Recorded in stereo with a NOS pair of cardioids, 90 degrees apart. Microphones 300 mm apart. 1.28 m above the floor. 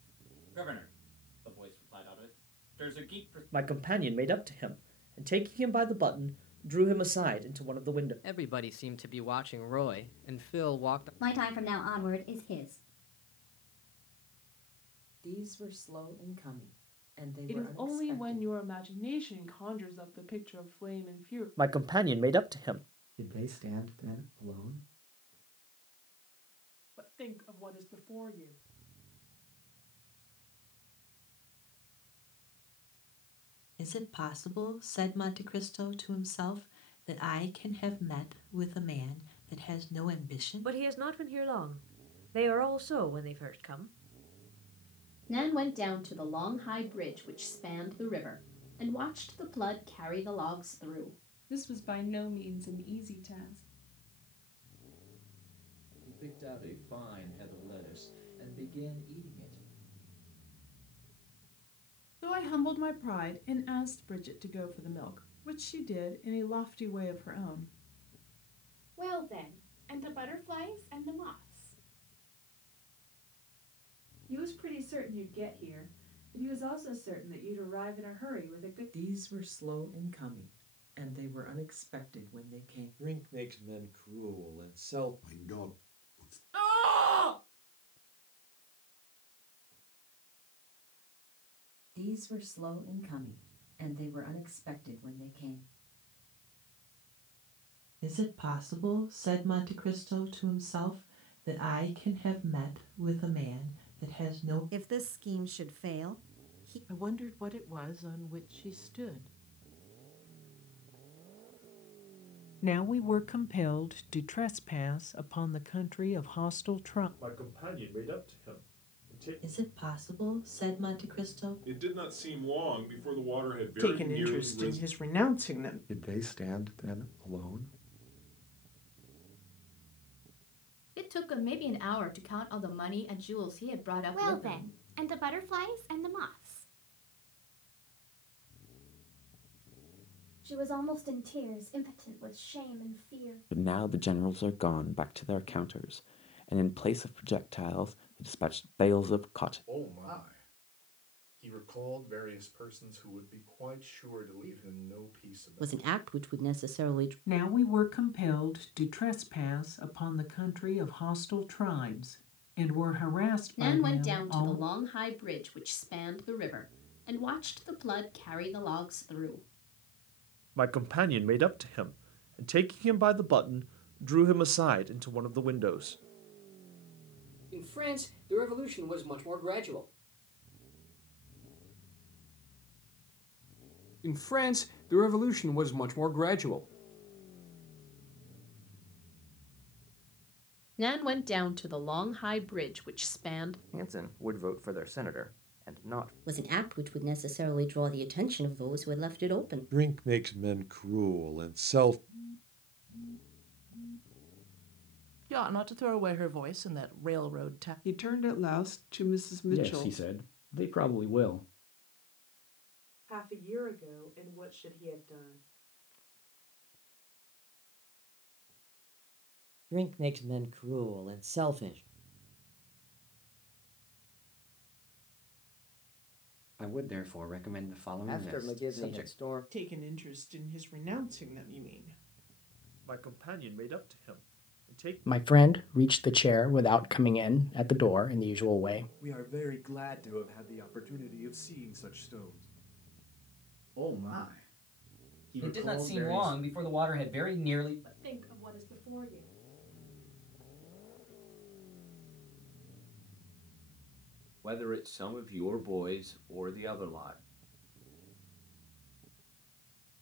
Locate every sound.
0.6 s a man speaking: 55° right, 5.5 m
3.5 s a man speaking: 30° right, 1.1 m
8.2 s a man speaking: 50° left, 0.5 m
11.2 s a woman speaking: 60° left, 1.3 m
15.2 s a woman speaking: 15° right, 3 m
17.5 s a woman speaking: 5° left, 2.5 m
21.6 s a man speaking: 15° right, 0.6 m
23.2 s a man speaking: 60° right, 1.5 m
27.0 s a woman speaking: straight ahead, 3 m
33.8 s a woman speaking: 60° left, 1.4 m
40.6 s a woman speaking: 55° right, 0.9 m
45.3 s a woman speaking: straight ahead, 2.5 m
51.5 s a woman speaking: 30° left, 2.5 m
56.0 s a man speaking: 35° right, 3.5 m
62.2 s a woman speaking: 35° left, 1.5 m
69.0 s a woman speaking: 25° right, 4.5 m
74.3 s a woman speaking: 50° right, 4.5 m
78.9 s a woman speaking: 40° right, 2.0 m
83.0 s a man speaking: 30° right, 1.9 m
85.2 s a man speaking: 50° left, 2 m
86.5 s a scream: 50° right, 1.0 m
92.0 s a woman speaking: 55° right, 5.5 m
98.0 s a woman speaking: 60° right, 1.6 m
104.7 s a woman speaking: 50° right, 0.6 m
106.9 s a woman speaking: 5° right, 1.1 m
112.6 s a woman speaking: 25° left, 0.6 m
117.2 s a man speaking: 15° right, 3.5 m
119.4 s a woman speaking: 50° right, 5 m
121.7 s a man speaking: 45° right, 3.5 m
123.8 s a woman speaking: 5° left, 1.9 m
125.9 s a man speaking: 5° left, 1.2 m
131.0 s a woman speaking: 50° left, 1.6 m
134.1 s a woman speaking: 65° right, 1.3 m
140.4 s a woman speaking: 45° right, 5 m
143.5 s a man speaking: 20° left, 0.5 m
149.7 s a man speaking: 25° right, 5 m
155.6 s a woman speaking: 65° right, 0.6 m
157.3 s a woman speaking: 70° left, 2.0 m
163.6 s a woman speaking: 70° left, 2 m
170.6 s a man speaking: 65° right, 0.6 m
177.5 s a man speaking: 20° right, 3.5 m
184.0 s a man speaking: 10° left, 0.8 m
190.8 s a woman speaking: straight ahead, 1.3 m
193.7 s a man speaking: 10° right, 0.9 m
196.3 s a woman speaking: 30° right, 1.0 m
199.7 s a man speaking: 35° right, 0.5 m
202.1 s a phone buzzing: 50° right, 5.5 m
205.3 s a woman speaking: 65° right, 0.8 m
207.8 s a woman speaking: 60° left, 1.2 m
209.5 s a man speaking: 50° left, 0.8 m
213.1 s a woman speaking: 25° right, 4.5 m
219.7 s a man speaking: 20° right, 0.6 m
226.6 s a man speaking: 5° right, 2.0 m
228.1 s a man speaking: 15° left, 1.2 m
229.5 s a woman speaking: 25° right, 2.0 m
232.9 s a man speaking: 65° right, 1.2 m
235.1 s a man speaking: 15° left, 0.6 m
239.0 s a man speaking: 10° left, 1.9 m
243.8 s a man speaking: 60° right, 2 m
245.4 s a man speaking: 20° right, 6 m
247.8 s a woman speaking: 60° right, 3.5 m
254.4 s a man speaking: 10° right, 1.8 m